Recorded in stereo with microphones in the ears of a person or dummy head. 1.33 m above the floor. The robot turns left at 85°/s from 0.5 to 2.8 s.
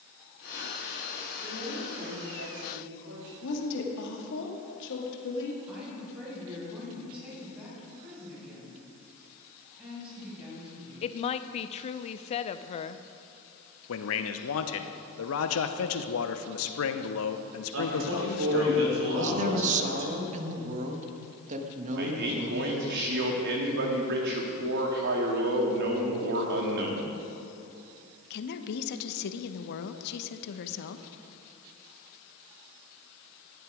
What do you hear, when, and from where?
1.4 s a woman speaking: 25° left, 3.5 m; by 3.3 s 95° right, 3.5 m
3.4 s a woman speaking: 70° left (ahead or behind), 2.5 m
5.7 s a woman speaking: 30° right (ahead or behind), 5 m
11.0 s a woman speaking: 40° left (ahead or behind), 0.5 m
13.9 s a man speaking: 75° left (ahead or behind), 0.9 m
17.7 s a man speaking: 80° right, 4.5 m
19.1 s a woman speaking: 45° right (ahead or behind), 1.5 m
21.9 s a man speaking: 60° right (ahead or behind), 2 m
28.3 s a woman speaking: 60° left (ahead or behind), 0.9 m